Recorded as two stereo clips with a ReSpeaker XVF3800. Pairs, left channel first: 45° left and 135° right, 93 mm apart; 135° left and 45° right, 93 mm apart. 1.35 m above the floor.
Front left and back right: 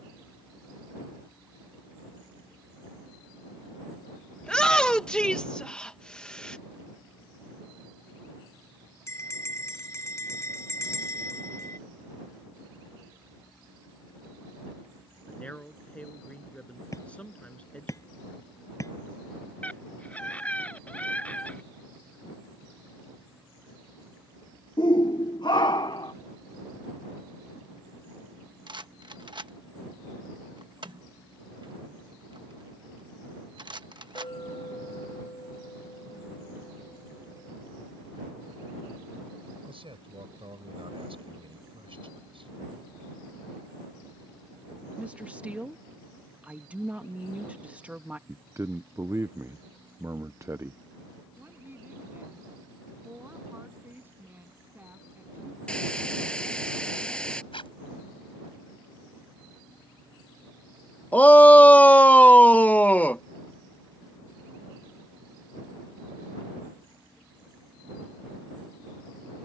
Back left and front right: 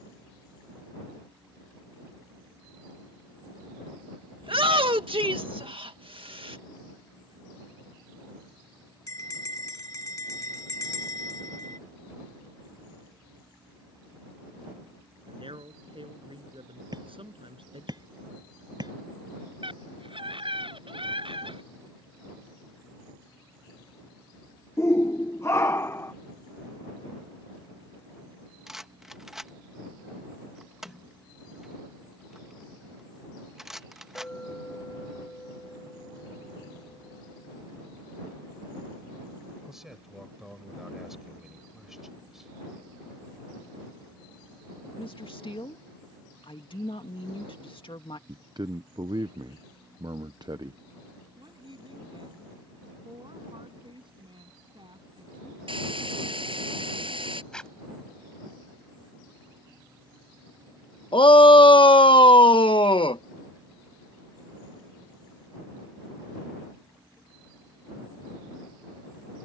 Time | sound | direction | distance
4.4 | a shout | 35° right | ?
9.1 | a bell | 95° left | ?
15.3 | a man speaking | 30° right | ?
16.9 | hammering | 5° right | ?
19.6 | a scream | 30° right | ?
24.8 | a shout | 75° left | ?
28.7 | a rattle | 130° right | ?
34.1 | a clink | 65° left | ?
39.6 | a man speaking | 130° right | ?
45.0 | a woman speaking | 150° left | ?
48.3 | a man speaking | 80° right | ?
51.4 | a woman speaking | 70° right | ?
55.7 | a hiss | 35° right | ?
57.5 | a zipper | 55° left | ?
61.1 | a shout | 115° left | ?